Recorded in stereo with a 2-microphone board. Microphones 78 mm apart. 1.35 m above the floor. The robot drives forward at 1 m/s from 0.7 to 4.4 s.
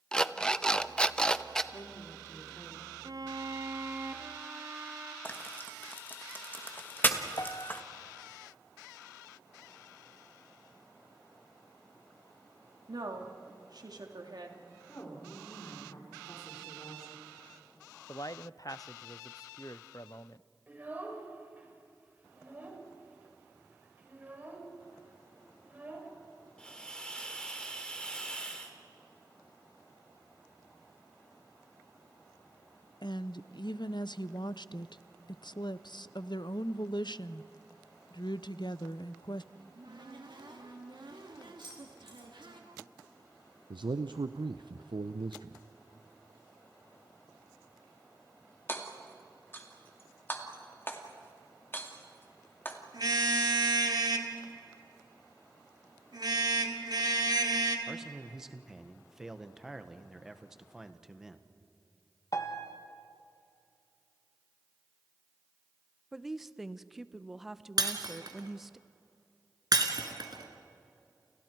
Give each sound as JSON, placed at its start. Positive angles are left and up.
{"t": 0.1, "sound": "an alarm clock", "side_deg": 10, "distance_m": 0.6}
{"t": 1.7, "sound": "a woman speaking", "side_deg": 45, "distance_m": 2.5}
{"t": 3.0, "sound": "a violin", "side_deg": -50, "distance_m": 0.6}
{"t": 5.2, "sound": "frying", "side_deg": 25, "distance_m": 1.5}
{"t": 7.4, "sound": "a piano", "side_deg": 60, "distance_m": 0.9}
{"t": 12.9, "sound": "a woman speaking", "side_deg": -60, "distance_m": 2.5}
{"t": 14.9, "sound": "a woman speaking", "side_deg": 55, "distance_m": 4.0}
{"t": 18.1, "sound": "a man speaking", "side_deg": 50, "distance_m": 0.6}
{"t": 20.7, "sound": "a child speaking", "side_deg": -25, "distance_m": 5.0}
{"t": 26.6, "sound": "a hiss", "side_deg": 10, "distance_m": 2.5}
{"t": 33.0, "sound": "a woman speaking", "side_deg": 70, "distance_m": 0.5}
{"t": 39.5, "sound": "a cupboard door", "side_deg": -80, "distance_m": 2.0}
{"t": 41.6, "sound": "keys jangling", "side_deg": 35, "distance_m": 7.5}
{"t": 43.7, "sound": "a man speaking", "side_deg": -85, "distance_m": 0.6}
{"t": 48.7, "sound": "hammering", "side_deg": 30, "distance_m": 2.0}
{"t": 52.9, "sound": "a car horn", "side_deg": -60, "distance_m": 2.0}
{"t": 57.9, "sound": "a man speaking", "side_deg": -5, "distance_m": 1.3}
{"t": 62.3, "sound": "a piano", "side_deg": 50, "distance_m": 1.8}
{"t": 66.1, "sound": "a woman speaking", "side_deg": -5, "distance_m": 0.7}
{"t": 67.8, "sound": "breaking glass", "side_deg": -60, "distance_m": 2.5}